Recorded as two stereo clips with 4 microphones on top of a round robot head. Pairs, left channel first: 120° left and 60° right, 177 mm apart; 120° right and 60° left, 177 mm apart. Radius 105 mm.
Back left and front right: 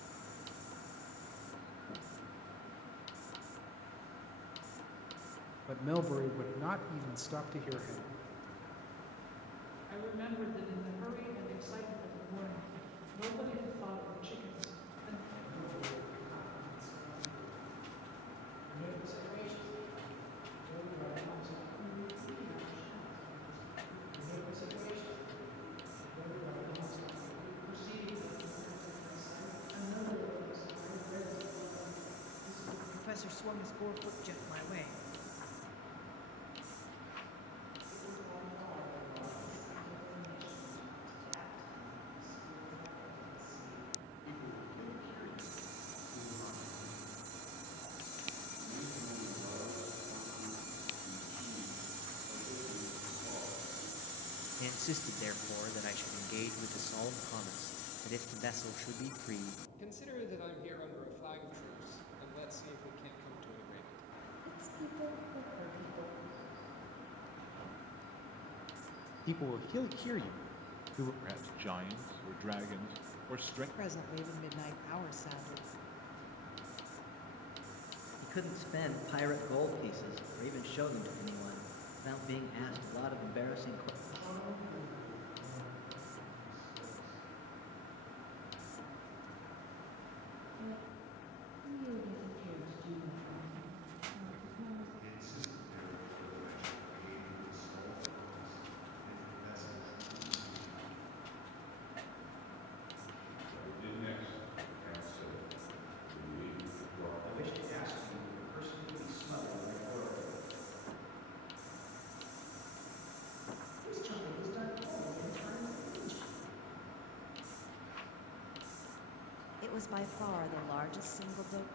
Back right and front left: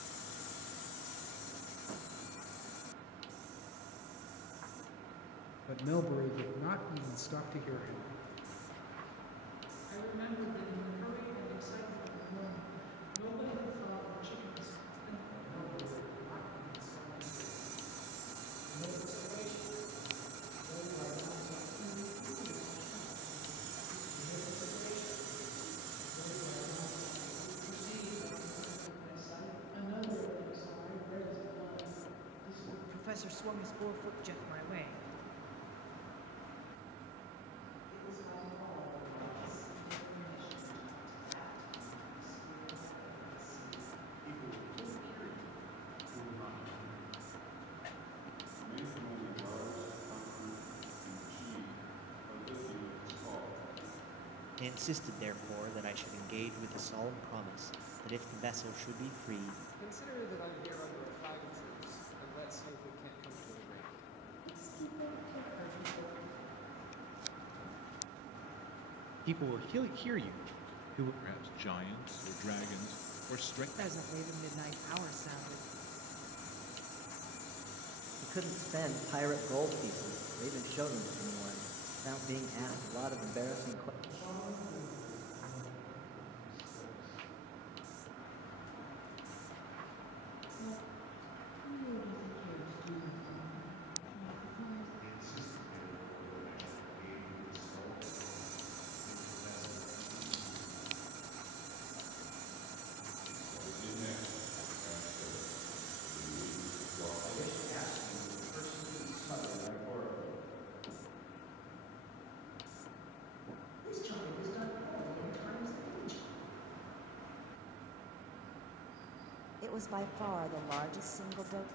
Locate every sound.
5.7 s a man speaking: 150° right, 0.7 m
9.9 s a woman speaking: 145° right, 3 m
15.3 s a man speaking: 35° right, 5 m
18.6 s a man speaking: 160° left, 6 m
21.8 s a woman speaking: 175° left, 5.5 m
24.1 s a man speaking: 100° right, 5 m
27.7 s a woman speaking: 55° right, 6.5 m
32.9 s a man speaking: 95° left, 1.1 m
37.9 s a woman speaking: 105° right, 4.5 m
44.2 s a man speaking: 140° left, 2.5 m
48.6 s a man speaking: 15° right, 2.5 m
54.6 s a man speaking: 110° left, 0.6 m
59.8 s a man speaking: 165° left, 1.4 m
64.5 s a woman speaking: 100° right, 1.8 m
69.3 s a man speaking: 50° left, 0.5 m
71.2 s a man speaking: 140° right, 0.5 m
73.8 s a woman speaking: 75° left, 0.6 m
78.2 s a man speaking: 135° left, 1.0 m
84.0 s a man speaking: 60° right, 4 m
90.6 s a woman speaking: 100° right, 1.3 m
95.0 s a man speaking: 70° right, 4.5 m
100.0 s scissors: 125° left, 0.7 m
103.5 s a man speaking: 120° left, 6 m
107.2 s a man speaking: 50° right, 5 m
113.8 s a man speaking: 90° right, 4 m
119.6 s a woman speaking: 130° left, 0.7 m